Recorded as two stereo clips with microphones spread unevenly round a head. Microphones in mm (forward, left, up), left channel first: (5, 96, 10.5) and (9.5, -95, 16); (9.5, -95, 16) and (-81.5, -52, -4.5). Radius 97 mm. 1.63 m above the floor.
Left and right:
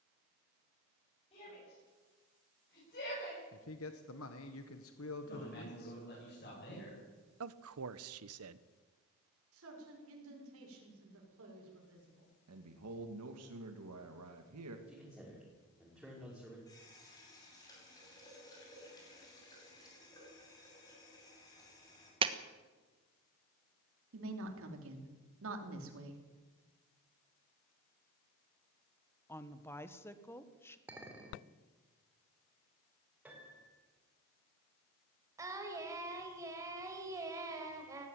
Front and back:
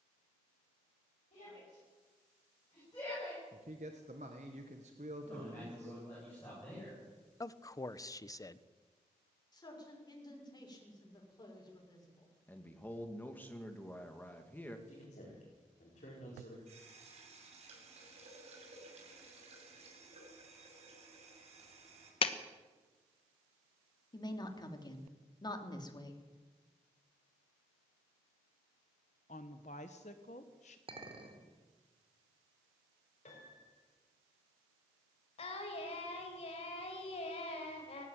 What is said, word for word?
If he gets the money, you can squeal to the beats. Of course, she said. And behold, no sooner do I arrive here. She considered and turned on Sir. You may not come again. Not in this way. On the bicycle. Oh, yeah, yeah, yeah.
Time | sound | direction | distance
1.3 | a shout | 35° left | 9.5 m
3.5 | a man speaking | 110° left | 1.4 m
5.2 | a man speaking | 55° left | 9.5 m
7.4 | a man speaking | 80° right | 1.1 m
9.5 | a man speaking | 75° right | 6.5 m
12.5 | a man speaking | 95° right | 2 m
14.9 | a man speaking | 5° left | 5.5 m
16.7 | a running tap | 165° left | 8 m
22.2 | a clap | 25° right | 1.2 m
24.1 | a woman speaking | 70° right | 3 m
29.3 | a woman speaking | 15° left | 1.4 m
30.9 | a clink | 170° right | 3 m
33.2 | a piano | 5° right | 5.5 m
35.4 | singing | 15° right | 3 m